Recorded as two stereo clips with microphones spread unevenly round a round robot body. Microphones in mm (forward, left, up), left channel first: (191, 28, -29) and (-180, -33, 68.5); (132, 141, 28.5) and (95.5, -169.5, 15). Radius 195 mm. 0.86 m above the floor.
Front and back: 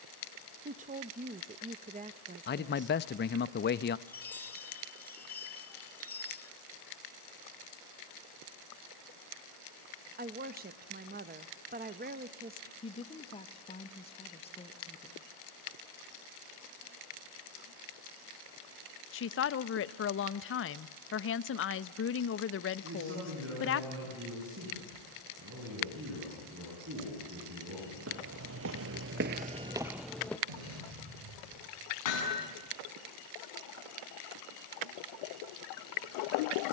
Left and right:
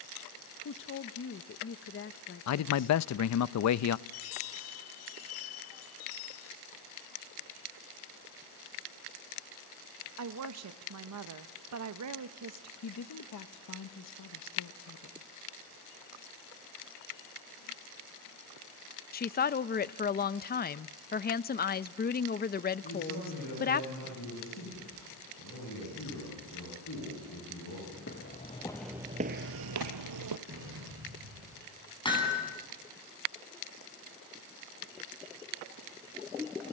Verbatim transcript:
Who told you that you could act like I this? Did my best to bring him up the way he ought. I worshipped my mother, but I rarely kissed. He did in fact find his father still excited. She thought over it for a long time, her handsome eyes brooding over the red coals, but after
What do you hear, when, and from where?
0.7 s a woman speaking: 110° left, 0.5 m
2.5 s a man speaking: 55° left, 0.5 m
4.1 s a chime: 100° left, 0.8 m
10.2 s a woman speaking: 95° right, 0.8 m
12.8 s a woman speaking: 70° left, 1.1 m
19.1 s a woman speaking: 25° left, 0.6 m
22.8 s a man speaking: 130° left, 9 m
28.1 s footsteps: 145° left, 1.9 m; by 30.4 s 85° right, 1.7 m
30.5 s an explosion: 160° right, 8.5 m
32.0 s hammering: 10° left, 7.5 m